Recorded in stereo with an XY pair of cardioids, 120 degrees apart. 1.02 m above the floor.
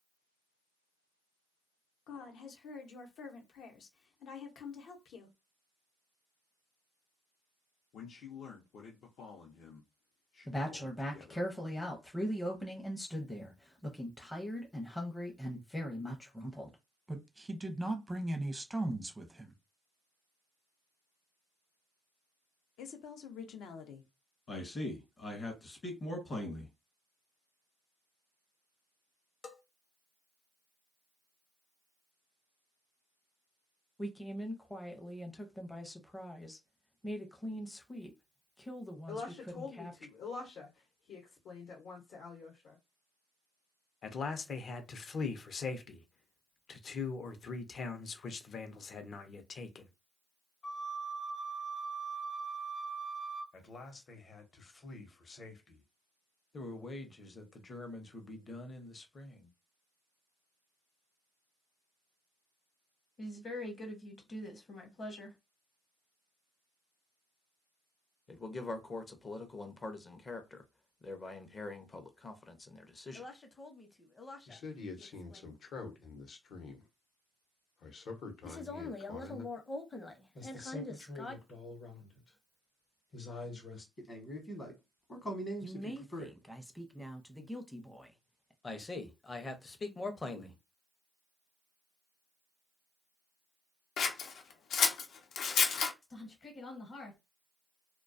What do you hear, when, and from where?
2.1 s a woman speaking: 65° left, 0.8 m
7.9 s a man speaking: 60° left, 0.6 m
10.5 s a woman speaking: 10° left, 0.6 m
17.1 s a woman speaking: 10° right, 0.5 m
22.8 s a woman speaking: 70° left, 0.6 m
24.5 s a man speaking: 35° left, 1.2 m
29.4 s a bell: 45° left, 0.6 m
34.0 s a woman speaking: 10° left, 0.5 m
39.1 s a woman speaking: 65° left, 0.9 m
44.0 s a man speaking: 45° left, 0.6 m
50.6 s a flute: 20° left, 0.7 m
53.5 s a man speaking: 40° left, 0.8 m
56.5 s a man speaking: 30° left, 0.7 m
63.2 s a woman speaking: 40° left, 1.0 m
68.3 s a man speaking: 30° left, 0.5 m
73.1 s a woman speaking: 20° left, 0.7 m
74.5 s a man speaking: 55° left, 0.8 m
78.4 s a woman speaking: 20° left, 0.7 m
80.3 s a man speaking: 40° left, 0.9 m
84.0 s a man speaking: 25° left, 0.9 m
85.6 s a woman speaking: 5° left, 0.6 m
88.6 s a man speaking: 25° left, 0.6 m
94.0 s scissors: 65° left, 0.6 m
96.0 s a woman speaking: 35° left, 1.1 m